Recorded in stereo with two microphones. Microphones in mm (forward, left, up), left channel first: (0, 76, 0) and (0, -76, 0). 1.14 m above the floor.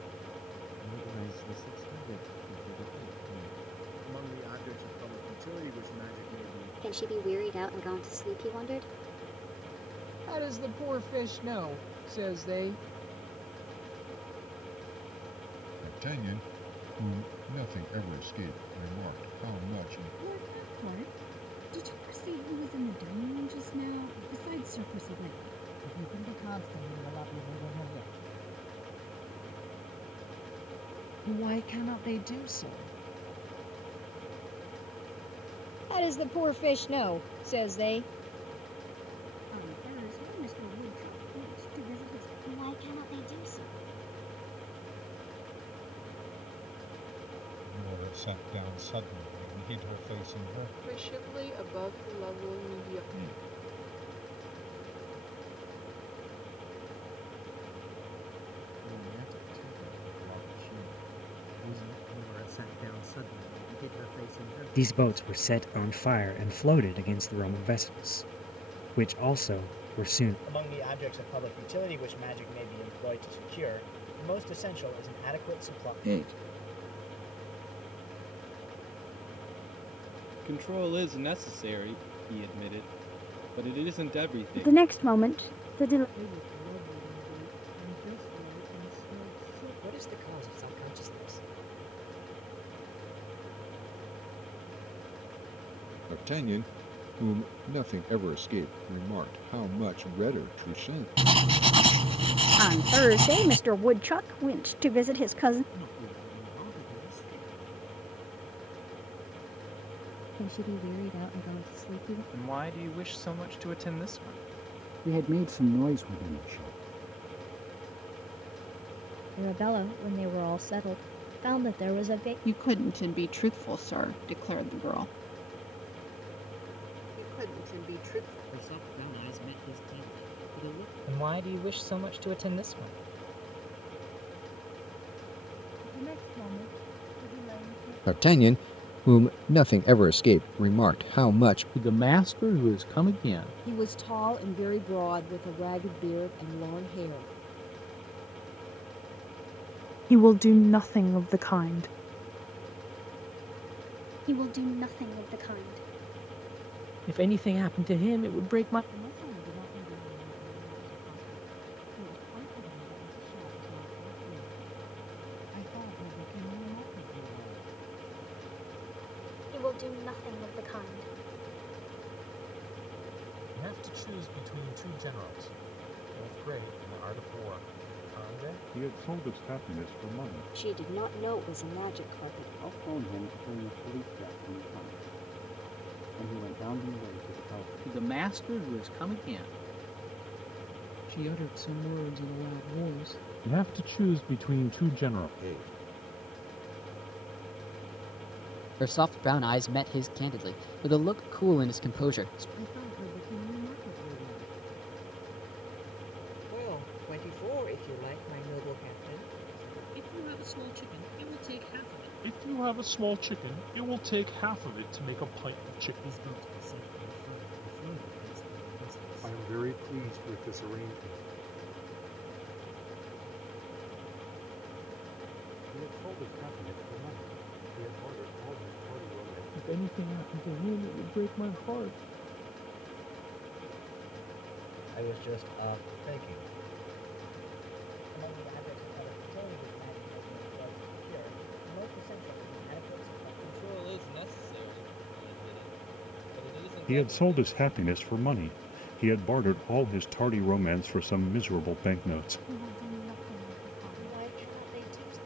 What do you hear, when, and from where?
0.8 s a man speaking: 25° left (ahead or behind); by 3.7 s 30° left (ahead or behind)
4.0 s a man speaking: 20° right (ahead or behind)
6.8 s a woman speaking: 5° right (ahead or behind)
10.3 s a woman speaking: 25° right (ahead or behind)
15.8 s a man speaking: 70° right (ahead or behind)
20.2 s a woman speaking: 85° right
25.8 s a woman speaking: 25° left (ahead or behind)
31.2 s a woman speaking: 70° left (ahead or behind)
35.9 s a woman speaking: 45° left (ahead or behind)
39.5 s a woman speaking: 85° right
42.5 s a woman speaking: 40° left (ahead or behind)
47.7 s a man speaking: 50° right (ahead or behind)
50.9 s a woman speaking: 5° right (ahead or behind)
53.1 s a man speaking: 70° right (ahead or behind)
58.8 s a man speaking: 80° right
62.1 s a man speaking: 15° left (ahead or behind)
64.8 s a man speaking: 80° left
70.5 s a man speaking: 60° left (ahead or behind)
76.0 s a man speaking: 80° right
80.5 s a man speaking: 55° right (ahead or behind)
84.6 s a woman speaking: 10° left (ahead or behind)
86.2 s a woman speaking: 55° right (ahead or behind)
89.8 s a man speaking: 90° right
96.1 s a man speaking: 50° right (ahead or behind)
101.2 s writing: 40° right (ahead or behind)
102.6 s a woman speaking: 10° right (ahead or behind)
105.7 s a man speaking: 50° left (ahead or behind)
110.4 s a woman speaking: 65° left (ahead or behind)
112.3 s a man speaking: 5° left (ahead or behind)
115.0 s a man speaking: 25° right (ahead or behind)
119.4 s a woman speaking: 60° right (ahead or behind)
122.5 s a woman speaking: 45° left (ahead or behind)
127.2 s a woman speaking: 20° right (ahead or behind)
128.5 s a man speaking: 50° left (ahead or behind)
131.1 s a man speaking: 35° right (ahead or behind)
135.8 s a woman speaking: 15° left (ahead or behind)
138.1 s a man speaking: 40° left (ahead or behind)
141.8 s a man speaking: 30° left (ahead or behind)
143.7 s a woman speaking: 35° left (ahead or behind)
150.1 s a woman speaking: 15° left (ahead or behind)
154.3 s a woman speaking: 80° right
157.1 s a man speaking: centre (ahead or behind)
158.9 s a woman speaking: 30° right (ahead or behind)
165.5 s a woman speaking: 60° left (ahead or behind)
169.5 s a woman speaking: 5° left (ahead or behind)
173.6 s a man speaking: 25° right (ahead or behind)
178.7 s a man speaking: 10° left (ahead or behind)
180.6 s a woman speaking: 45° left (ahead or behind)
182.6 s a man speaking: 30° left (ahead or behind)
187.8 s a man speaking: 5° right (ahead or behind)
191.1 s a woman speaking: 75° left (ahead or behind)
193.4 s a man speaking: 35° left (ahead or behind)
195.4 s a man speaking: 80° right
198.8 s a man speaking: 30° left (ahead or behind)
202.6 s a woman speaking: 25° left (ahead or behind)
206.5 s a woman speaking: 75° left (ahead or behind)
209.9 s a man speaking: 85° right
212.2 s a man speaking: 30° right (ahead or behind)
216.0 s a man speaking: 45° right (ahead or behind)
219.2 s a man speaking: 20° right (ahead or behind)
225.7 s a man speaking: 15° right (ahead or behind)
229.6 s a man speaking: 35° left (ahead or behind)
234.9 s a man speaking: 80° left
238.1 s a man speaking: 70° left (ahead or behind)
243.4 s a man speaking: 40° left (ahead or behind)
246.9 s a man speaking: 65° left (ahead or behind)
252.5 s a woman speaking: 20° right (ahead or behind)
254.0 s a woman speaking: 65° right (ahead or behind)